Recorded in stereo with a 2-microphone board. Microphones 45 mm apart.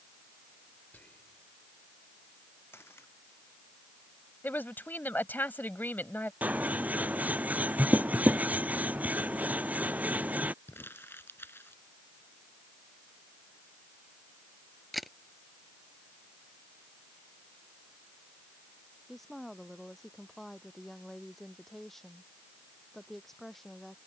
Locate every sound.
0.9 s whispering: 45° left (ahead or behind)
2.7 s cutlery clinking: 60° left (ahead or behind)
4.4 s a woman speaking: 45° left (ahead or behind)
6.4 s scissors: 35° right (ahead or behind)
10.7 s crumpling: 55° left (ahead or behind)
14.9 s a camera shutter: centre (ahead or behind)
19.1 s a woman speaking: 5° left (ahead or behind)